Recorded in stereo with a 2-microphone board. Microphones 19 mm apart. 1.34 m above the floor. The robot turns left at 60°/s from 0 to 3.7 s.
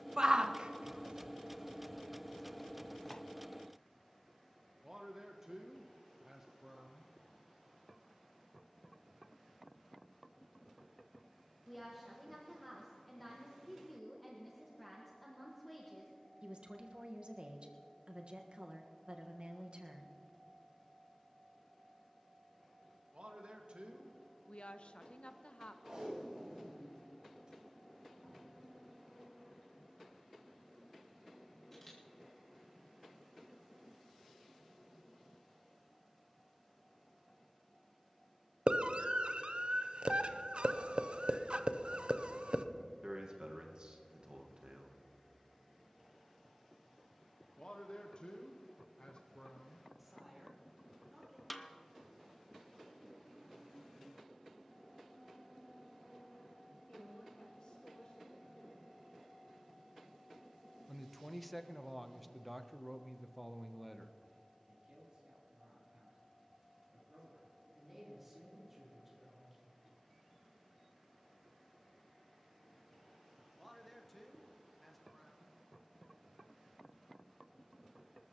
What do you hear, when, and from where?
0.2 s a shout: 40° right (ahead or behind), 0.7 m; by 3.2 s 40° left (ahead or behind), 0.7 m
4.8 s a man speaking: 20° right (ahead or behind), 0.8 m
11.7 s a woman speaking: centre (ahead or behind), 1.6 m
16.4 s a woman speaking: 55° right (ahead or behind), 1.5 m
23.1 s a man speaking: 70° right (ahead or behind), 1.9 m
24.5 s a woman speaking: 65° left (ahead or behind), 0.7 m
25.8 s tape being pulled: 35° right (ahead or behind), 6.5 m
31.7 s a camera shutter: 15° left (ahead or behind), 3 m
38.7 s a scream: 60° right (ahead or behind), 0.7 m
43.0 s a man speaking: 45° right (ahead or behind), 1.6 m
47.6 s a man speaking: 50° left (ahead or behind), 0.9 m
50.0 s a woman speaking: 5° right (ahead or behind), 4 m
51.5 s a snare drum: 5° left (ahead or behind), 0.7 m
56.9 s a woman speaking: 50° left (ahead or behind), 6 m
60.9 s a man speaking: centre (ahead or behind), 0.7 m
64.7 s a man speaking: 60° right (ahead or behind), 3.5 m
67.8 s a man speaking: 5° right (ahead or behind), 4 m
73.6 s a man speaking: 5° left (ahead or behind), 1.4 m